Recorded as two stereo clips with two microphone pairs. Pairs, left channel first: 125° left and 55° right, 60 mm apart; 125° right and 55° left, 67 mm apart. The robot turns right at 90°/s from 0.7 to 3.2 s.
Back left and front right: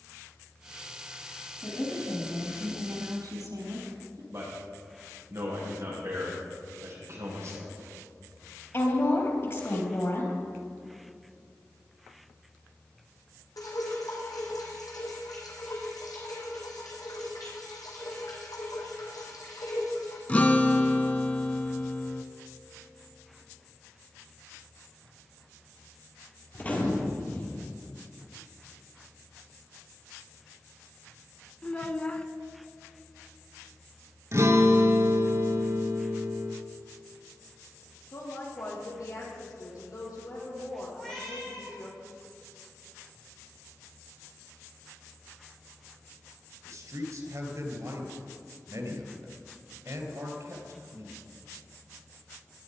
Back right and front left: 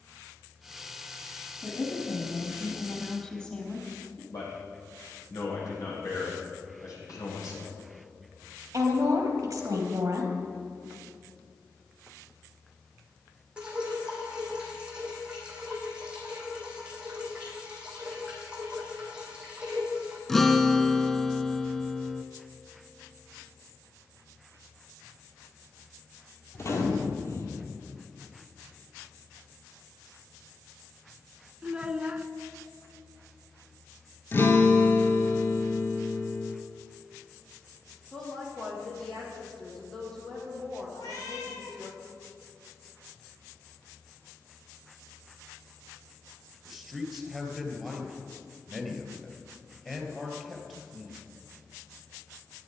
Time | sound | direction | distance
1.6 | a woman speaking | 170° left | 4 m
4.3 | a man speaking | 90° right | 5 m
8.7 | a woman speaking | 85° left | 3.5 m
13.6 | dripping | 130° left | 3 m
20.3 | a guitar | 155° left | 0.9 m
26.5 | a gunshot | 170° right | 2 m
31.6 | a child speaking | 95° left | 0.7 m
34.3 | a guitar | 75° right | 1.3 m
38.1 | a woman speaking | 155° left | 5 m
40.9 | a cat meowing | 155° right | 4.5 m
46.6 | a man speaking | 35° right | 2.5 m